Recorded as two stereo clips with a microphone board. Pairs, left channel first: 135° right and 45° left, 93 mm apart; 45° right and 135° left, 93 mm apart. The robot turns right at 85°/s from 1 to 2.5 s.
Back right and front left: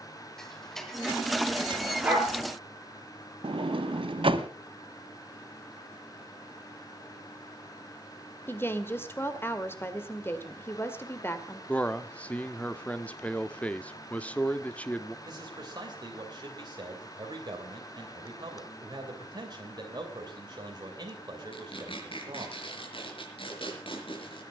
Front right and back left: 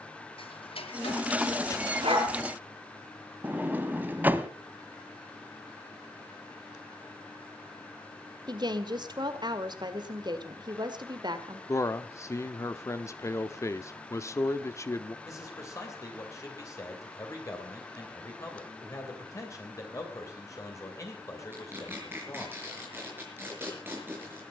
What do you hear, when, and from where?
0.4 s ticking: 50° right, 2.0 m; by 1.9 s 25° left, 2.0 m
2.0 s a dog barking: 120° left, 4.5 m; by 2.3 s 145° left, 4.5 m
3.4 s a sliding door: 65° left, 1.2 m
8.5 s a woman speaking: 160° left, 1.8 m
11.7 s a man speaking: 70° right, 0.9 m
15.2 s a man speaking: 10° left, 3 m
21.5 s tearing paper: 155° right, 4.5 m